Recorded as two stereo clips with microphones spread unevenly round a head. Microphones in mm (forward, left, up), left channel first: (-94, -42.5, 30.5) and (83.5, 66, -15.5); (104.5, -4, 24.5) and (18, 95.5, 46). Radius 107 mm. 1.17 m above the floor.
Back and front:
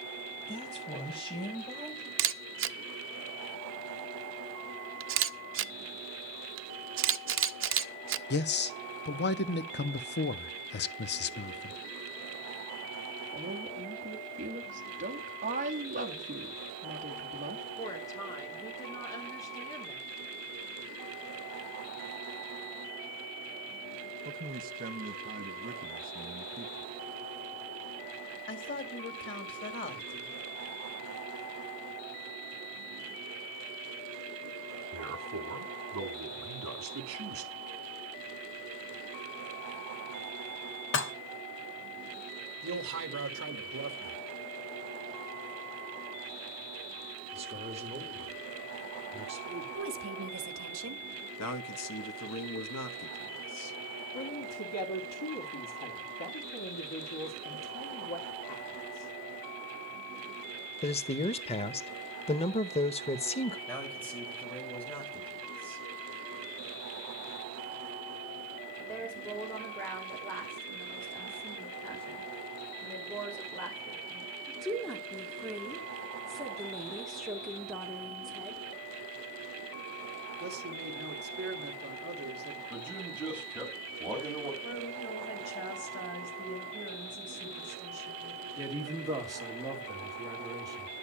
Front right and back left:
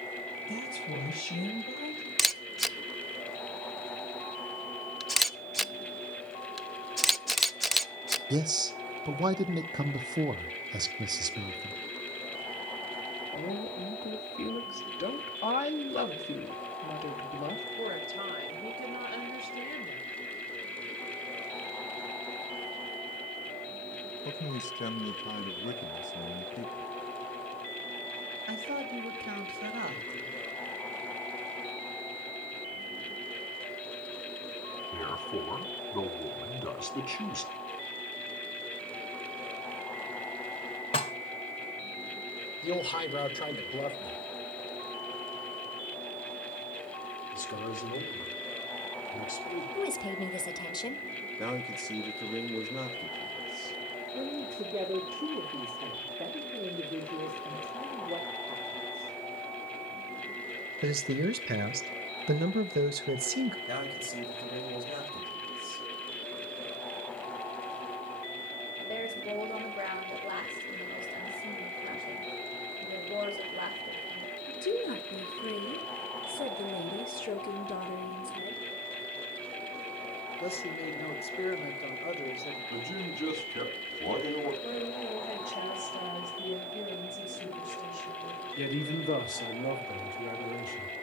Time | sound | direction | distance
0.5 | a woman speaking | 80° right | 5 m
2.2 | a camera shutter | 50° left | 0.6 m
8.3 | a man speaking | 170° right | 0.7 m
13.3 | a woman speaking | 25° right | 2.5 m
17.8 | a woman speaking | 70° right | 3 m
24.2 | a man speaking | 20° right | 0.9 m
28.5 | a woman speaking | 175° left | 1.9 m
34.9 | a man speaking | 10° left | 3 m
40.9 | dishes clattering | 115° right | 0.7 m
42.6 | a man speaking | 5° left | 1.8 m
47.3 | a man speaking | 30° right | 3 m
49.8 | a woman speaking | 10° left | 2 m
51.4 | a man speaking | 140° right | 1.1 m
54.1 | a man speaking | 150° right | 2.0 m
60.8 | a man speaking | 150° left | 0.8 m
63.7 | a man speaking | 65° right | 4.5 m
68.8 | a woman speaking | 65° right | 5.5 m
74.5 | a woman speaking | 60° right | 2.5 m
80.4 | a man speaking | 10° right | 2.5 m
82.7 | a man speaking | 50° right | 6 m
84.6 | a woman speaking | 110° right | 4.5 m
88.6 | a man speaking | 40° right | 3 m